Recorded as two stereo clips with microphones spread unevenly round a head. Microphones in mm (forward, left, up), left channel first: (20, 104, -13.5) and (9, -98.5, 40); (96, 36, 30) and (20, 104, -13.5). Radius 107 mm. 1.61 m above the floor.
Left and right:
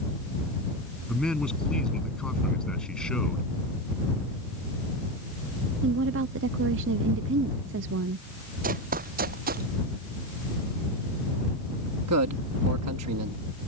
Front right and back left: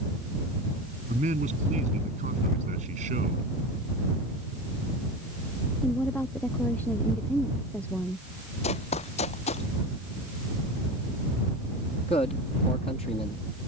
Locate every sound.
1.1 s a man speaking: 175° left
5.8 s a woman speaking: 115° right
8.6 s running footsteps: 45° right; by 9.7 s 50° right
12.1 s a man speaking: 100° right